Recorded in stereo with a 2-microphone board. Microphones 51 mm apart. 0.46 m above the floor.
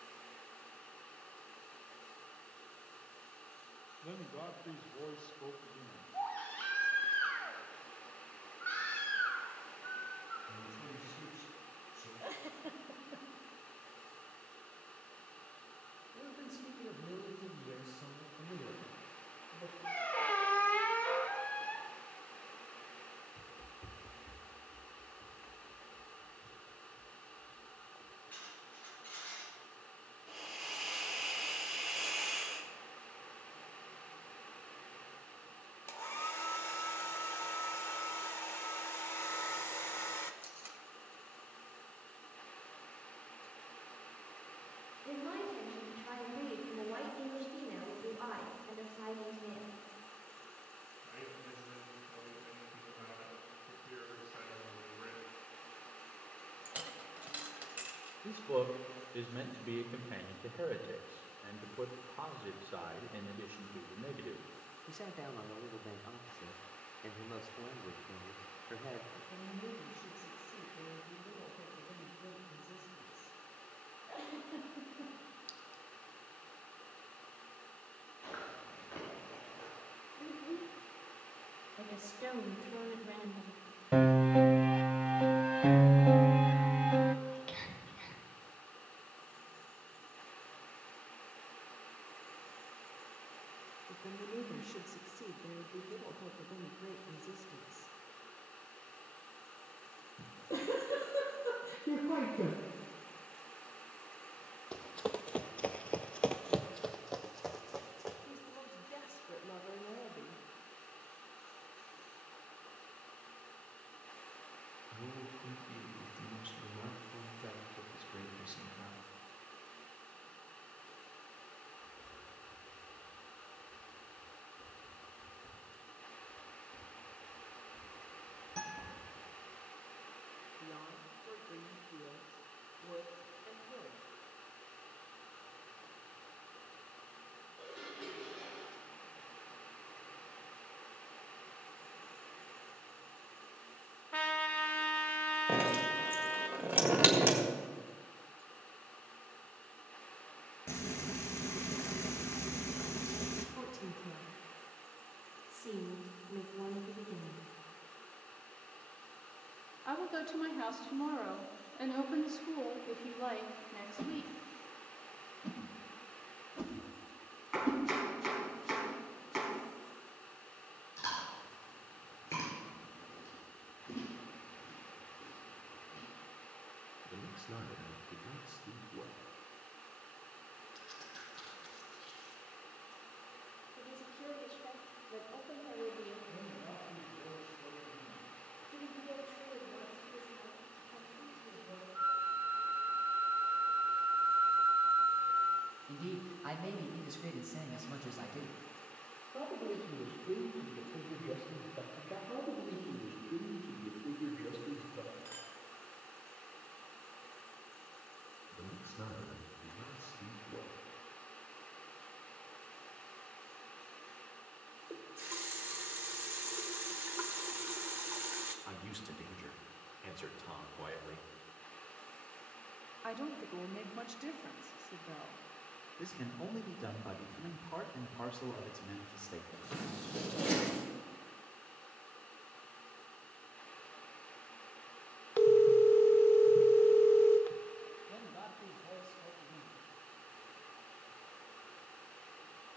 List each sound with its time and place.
4.0 s a man speaking: 25° left (ahead or behind), 0.8 m
6.1 s a baby crying: 40° left (ahead or behind), 1.9 m
10.5 s a man speaking: 70° left (ahead or behind), 4.5 m
12.2 s a giggle: 55° right (ahead or behind), 0.8 m
16.1 s a man speaking: 10° right (ahead or behind), 1.6 m
19.8 s a squeak: 35° left (ahead or behind), 0.6 m
23.4 s running footsteps: 60° left (ahead or behind), 1.3 m; by 28.2 s 55° left (ahead or behind), 7 m
28.3 s cutlery clinking: 35° left (ahead or behind), 4 m
30.3 s a hiss: 5° right (ahead or behind), 1.5 m
35.9 s a hair dryer: 50° left (ahead or behind), 0.7 m
40.4 s tape being pulled: 50° right (ahead or behind), 1.5 m
45.0 s a woman speaking: 30° right (ahead or behind), 5 m
51.0 s a man speaking: 30° right (ahead or behind), 6 m
56.6 s a dropped coin: 35° right (ahead or behind), 1.1 m
58.2 s a man speaking: 40° right (ahead or behind), 1.0 m
64.9 s a man speaking: 10° left (ahead or behind), 0.7 m
69.1 s a woman speaking: 60° left (ahead or behind), 2 m
74.1 s a giggle: 15° left (ahead or behind), 6 m
75.5 s a clink: 45° left (ahead or behind), 0.6 m
78.2 s chewing: 60° left (ahead or behind), 4 m
80.2 s a child speaking: 55° left (ahead or behind), 0.8 m
81.8 s a woman speaking: 50° right (ahead or behind), 1.8 m
83.9 s a piano: 20° right (ahead or behind), 0.6 m
87.2 s whispering: 15° left (ahead or behind), 1.6 m
93.9 s a woman speaking: centre (ahead or behind), 0.9 m
100.2 s a giggle: 85° left, 3 m
104.7 s running footsteps: 20° left (ahead or behind), 0.9 m; by 108.2 s 5° left (ahead or behind), 1.5 m
108.3 s a woman speaking: 45° left (ahead or behind), 0.9 m
114.9 s a man speaking: 30° right (ahead or behind), 1.5 m
121.8 s writing: 15° right (ahead or behind), 6 m
128.6 s a guitar: 15° left (ahead or behind), 1.6 m
130.6 s a woman speaking: 25° right (ahead or behind), 1.0 m
137.6 s dishes clattering: 5° right (ahead or behind), 5 m
144.1 s a trumpet: 35° left (ahead or behind), 0.9 m
145.5 s dripping: 45° right (ahead or behind), 1.6 m
150.7 s frying: 70° left (ahead or behind), 1.1 m
153.6 s a woman speaking: 5° right (ahead or behind), 1.7 m
159.8 s a woman speaking: 10° left (ahead or behind), 1.0 m
164.0 s a whoosh: 30° right (ahead or behind), 1.8 m
167.5 s chopping: 5° right (ahead or behind), 5 m
171.0 s chewing: 70° left (ahead or behind), 4.5 m
177.1 s a man speaking: 25° right (ahead or behind), 0.7 m
180.8 s a crack: centre (ahead or behind), 6.5 m
183.8 s a woman speaking: 20° left (ahead or behind), 1.4 m
186.3 s a man speaking: 30° left (ahead or behind), 4.5 m
188.7 s a woman speaking: 30° right (ahead or behind), 4.5 m
191.9 s a flute: 55° right (ahead or behind), 0.5 m
195.9 s a man speaking: 15° right (ahead or behind), 2.5 m
199.3 s a man speaking: 10° right (ahead or behind), 1.6 m
202.3 s a man speaking: 25° right (ahead or behind), 4.5 m
205.2 s a clink: 55° left (ahead or behind), 1.1 m
208.5 s a man speaking: 50° left (ahead or behind), 2.0 m
214.9 s a running tap: 50° right (ahead or behind), 1.0 m
218.7 s a man speaking: 5° right (ahead or behind), 1.4 m
223.0 s a woman speaking: 20° right (ahead or behind), 0.7 m
226.0 s a man speaking: 20° left (ahead or behind), 1.0 m
229.5 s scissors: 25° left (ahead or behind), 6 m
235.4 s a phone ringing: 50° left (ahead or behind), 0.5 m
238.1 s a man speaking: 20° left (ahead or behind), 2 m